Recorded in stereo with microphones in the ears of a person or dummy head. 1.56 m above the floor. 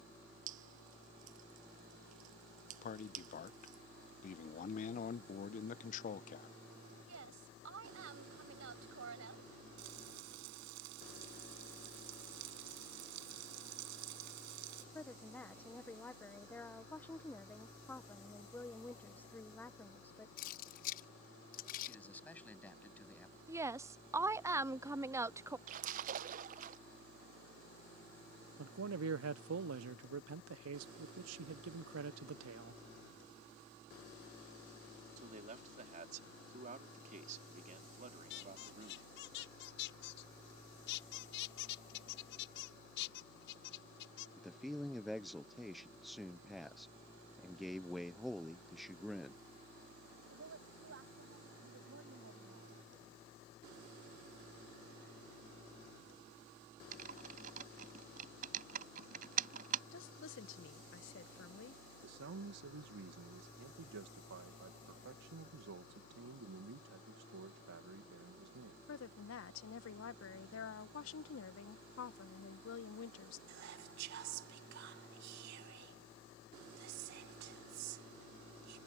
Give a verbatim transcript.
Party debarked, leaving one man on board in the control cabin. Yes, I am coming out, Coronel. Further to that, in every library there are Washington Irving, Hawthorne, and William Winters, three Lacrimals, but... It is especially adapted to the app. Yes, I am coming out, Coronel. But Guinevere had full leisure to repent the haste with which she had given credit to the tale. So they left the hats, flew out of the case, and began fluttering about the room. The feeling of exultation soon passed, and gave way wholly to chagrin. Listen to me, I said firmly. The soundness of his reasonings can't be justified by the perfection of results obtained in the new type of storage battery bearing his name. Further than that, in every library there are Washington Irving, Hawthorne, and William Winters. You have just begun hearing the sentence. It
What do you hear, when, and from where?
0.5 s dripping: 45° right (ahead or behind)
2.8 s a man speaking: 45° left (ahead or behind)
7.0 s a woman speaking: 80° right
9.8 s frying: 80° right
14.9 s a woman speaking: 15° left (ahead or behind)
20.4 s keys jangling: 55° left (ahead or behind)
21.9 s a man speaking: 10° left (ahead or behind)
23.5 s a woman speaking: 15° right (ahead or behind)
25.7 s a splash: 50° right (ahead or behind)
28.6 s a man speaking: 85° right
35.2 s a man speaking: 40° right (ahead or behind)
38.3 s a squeak: 60° left (ahead or behind)
44.4 s a man speaking: centre (ahead or behind)
50.3 s a woman speaking: 70° right (ahead or behind)
56.9 s typing on a keyboard: 45° right (ahead or behind)
59.9 s a woman speaking: 70° left (ahead or behind)
62.0 s a man speaking: 75° right (ahead or behind)
68.9 s a woman speaking: 85° left
73.5 s whispering: 70° right (ahead or behind)